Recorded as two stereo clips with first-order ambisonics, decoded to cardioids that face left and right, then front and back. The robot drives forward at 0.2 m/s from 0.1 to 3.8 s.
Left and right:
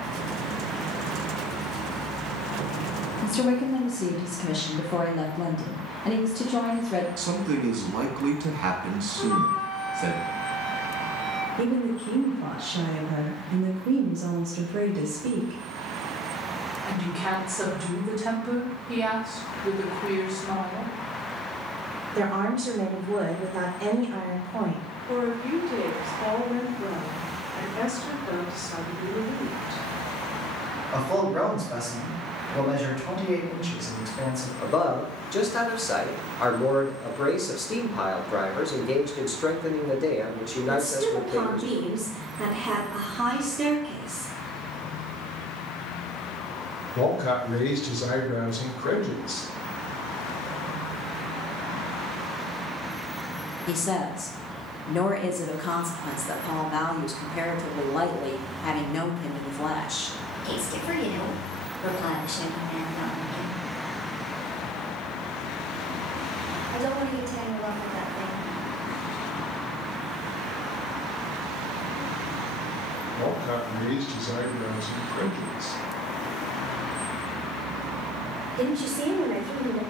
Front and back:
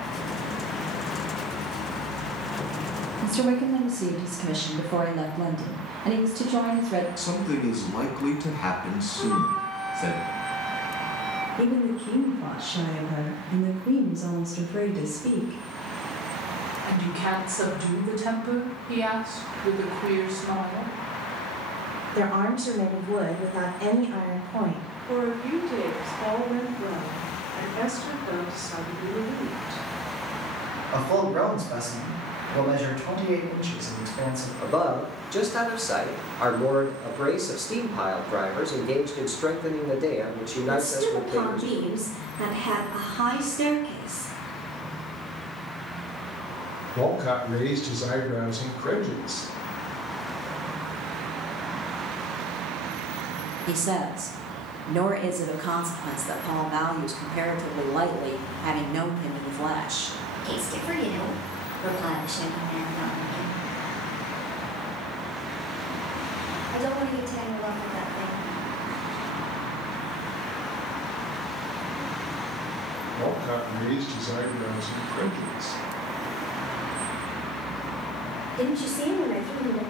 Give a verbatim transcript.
Mister Wickham then received his commission before he left London, and he was to join his red... Something is likely to happen soon, said he. Even the king fought shy of her, and the queen was almost afraid to speak. And you can't subdue the temper? He asked, with a queer smile. Their arms are made of wood without any iron point. For a few days, all went well, and Esther felt suddenly relieved. A full-grown specimen will measure twenty-eight inches in expansive. Above, just out of sight, are moored a brace of steam pile drivers engaged in strengthening the dam which unites us with upon beams that had a high staircase. Walcott raised his eyebrows incredulous. He says, nor is it of consequence that Paul values comparatively lightly having known him in the flesh. Case different, you know, replied the shaky man, not looking. I don't want to get tangled up with that thing. Walcott raised his eyebrows incredulous. Didn't you see him when I threw him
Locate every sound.
3.2 s a woman speaking: 120° left, 0.5 m; by 7.1 s 135° left, 0.6 m
7.2 s a man speaking: 70° right, 0.9 m
9.2 s a flute: 70° left, 1.0 m
11.6 s a woman speaking: 95° right, 0.9 m
16.9 s a woman speaking: 175° right, 1.5 m
22.1 s a woman speaking: 145° right, 1.4 m
25.1 s a woman speaking: 130° left, 1.4 m
30.9 s a man speaking: 175° right, 2 m
34.6 s a man speaking: 90° left, 0.6 m
40.7 s a woman speaking: 165° right, 1.7 m
47.0 s a man speaking: 85° left, 1.7 m
53.7 s a woman speaking: 150° left, 0.6 m
60.4 s a woman speaking: 105° left, 1.6 m
66.7 s a woman speaking: 130° right, 1.7 m
73.2 s a man speaking: 100° left, 1.3 m
78.6 s a woman speaking: 105° right, 1.3 m